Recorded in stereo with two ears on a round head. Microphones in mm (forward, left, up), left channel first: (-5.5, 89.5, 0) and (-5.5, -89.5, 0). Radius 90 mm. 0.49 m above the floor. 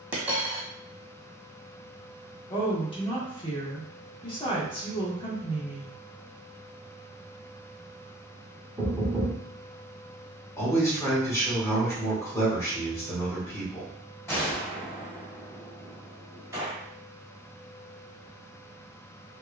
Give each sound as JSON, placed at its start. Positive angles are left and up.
{"t": 0.1, "sound": "a dropped coin", "side_deg": -5, "distance_m": 1.2}
{"t": 2.5, "sound": "a woman speaking", "side_deg": 25, "distance_m": 0.9}
{"t": 8.8, "sound": "knocking", "side_deg": -5, "distance_m": 0.8}
{"t": 10.6, "sound": "a man speaking", "side_deg": 15, "distance_m": 1.4}
{"t": 14.3, "sound": "a gunshot", "side_deg": 15, "distance_m": 1.3}
{"t": 16.5, "sound": "a gunshot", "side_deg": -15, "distance_m": 0.8}